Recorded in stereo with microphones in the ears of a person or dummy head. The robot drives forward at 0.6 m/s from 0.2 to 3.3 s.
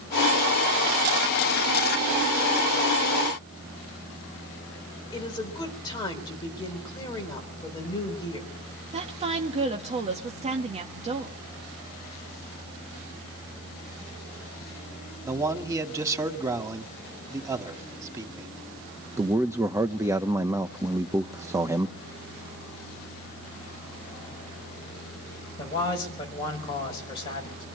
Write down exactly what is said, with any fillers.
It is a good time to begin clearing up for the new year. That fine girl of Ptolus was standing at the door. The one he had just heard growling, the other speaking. The words were hardly out of my mouth when we both saw him. There was but one cause for sadness.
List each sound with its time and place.
5.1 s a woman speaking: 25° left (ahead or behind), 4 m
8.9 s a woman speaking: 35° right (ahead or behind), 1.8 m
15.2 s a man speaking: 15° right (ahead or behind), 2 m
19.2 s a man speaking: 15° right (ahead or behind), 0.6 m
25.6 s a man speaking: 25° left (ahead or behind), 5.5 m